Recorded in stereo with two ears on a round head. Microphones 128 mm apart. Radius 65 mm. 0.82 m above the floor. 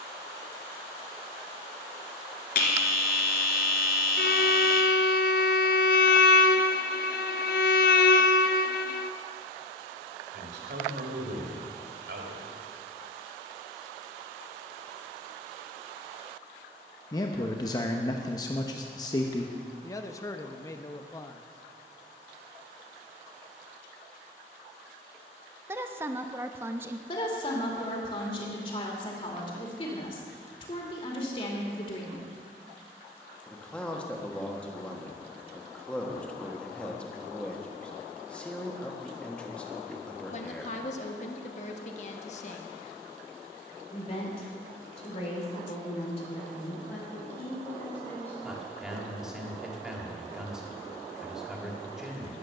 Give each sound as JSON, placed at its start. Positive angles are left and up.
{"t": 2.5, "sound": "a bell", "side_deg": 75, "distance_m": 2.5}
{"t": 4.2, "sound": "a violin", "side_deg": 70, "distance_m": 0.6}
{"t": 10.3, "sound": "a man speaking", "side_deg": -75, "distance_m": 3.0}
{"t": 17.1, "sound": "a man speaking", "side_deg": 30, "distance_m": 0.8}
{"t": 19.8, "sound": "a man speaking", "side_deg": 25, "distance_m": 0.8}
{"t": 25.7, "sound": "a woman speaking", "side_deg": -15, "distance_m": 0.7}
{"t": 27.1, "sound": "a woman speaking", "side_deg": 35, "distance_m": 2.5}
{"t": 33.5, "sound": "a man speaking", "side_deg": 5, "distance_m": 1.5}
{"t": 40.3, "sound": "a woman speaking", "side_deg": 55, "distance_m": 1.4}
{"t": 43.9, "sound": "a woman speaking", "side_deg": 45, "distance_m": 3.0}
{"t": 46.9, "sound": "a woman speaking", "side_deg": 15, "distance_m": 5.0}
{"t": 48.4, "sound": "a man speaking", "side_deg": -5, "distance_m": 2.0}